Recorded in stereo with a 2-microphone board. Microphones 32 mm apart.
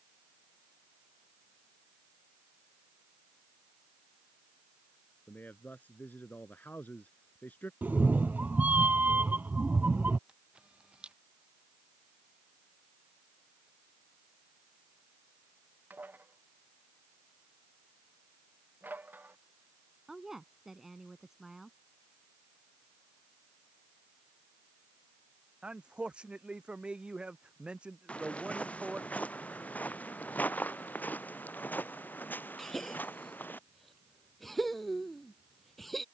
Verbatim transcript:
When they have thus visited all the houses, they strip... Oh yes, said Annie with a smile. Unfortunately for me, you have mentioned the one poet...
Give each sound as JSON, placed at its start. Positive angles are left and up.
{"t": 5.3, "sound": "a man speaking", "side_deg": 65}
{"t": 7.8, "sound": "a cat meowing", "side_deg": -75}
{"t": 10.3, "sound": "a camera shutter", "side_deg": -30}
{"t": 15.9, "sound": "dishes clattering", "side_deg": -75}
{"t": 20.1, "sound": "a woman speaking", "side_deg": -10}
{"t": 25.6, "sound": "a man speaking", "side_deg": -30}
{"t": 28.1, "sound": "footsteps", "side_deg": 40}
{"t": 32.6, "sound": "a gasp", "side_deg": 5}